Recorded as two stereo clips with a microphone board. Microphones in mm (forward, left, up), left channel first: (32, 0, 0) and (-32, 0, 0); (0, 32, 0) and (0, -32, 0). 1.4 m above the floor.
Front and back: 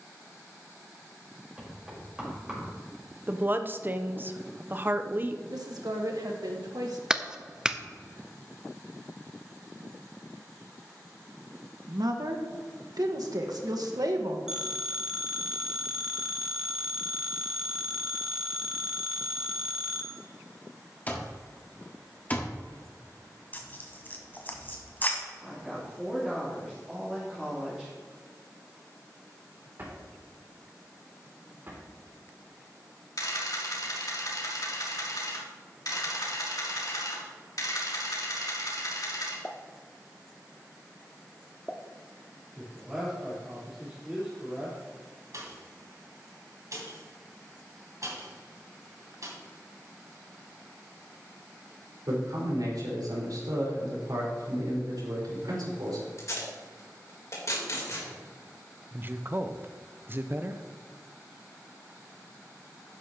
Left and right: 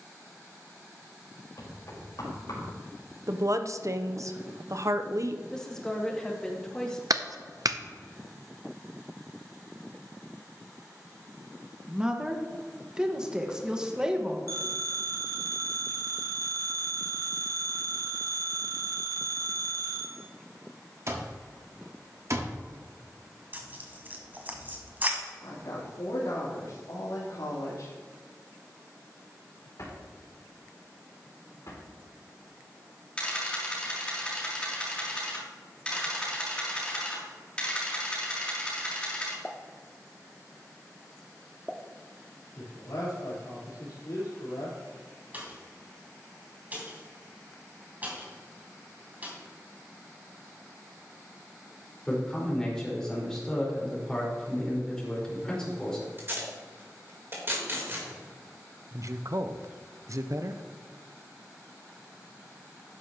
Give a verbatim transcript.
The blood stings. The heart leaps. Missus Garbutt had been twice. Mother, fiddlesticks, you'll slave 'em. I got four daughters, all in college. The last hypothesis is correct. But common nature is understood as apart from the individuating principles. And you're cold. Is it better?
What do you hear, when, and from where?
1.6 s knocking: 100° left, 4.5 m
3.3 s a woman speaking: 125° right, 0.8 m
5.5 s a woman speaking: 170° left, 1.7 m
7.1 s a clap: 105° right, 0.7 m
11.9 s a woman speaking: 170° right, 1.5 m
14.5 s a phone ringing: 100° right, 1.6 m
21.1 s an alarm clock: 65° right, 1.4 m
23.5 s tearing paper: 45° right, 1.6 m
25.4 s a woman speaking: 95° left, 3.5 m
29.8 s a drawer: 125° left, 3 m
33.2 s a camera shutter: 15° left, 3 m
39.4 s a pop: 35° left, 0.9 m
42.5 s a man speaking: 90° left, 4.5 m
45.3 s a pop: 150° right, 3 m
52.1 s a man speaking: 170° left, 5 m
56.2 s tape being pulled: 40° right, 3.5 m
58.9 s a man speaking: 125° right, 0.7 m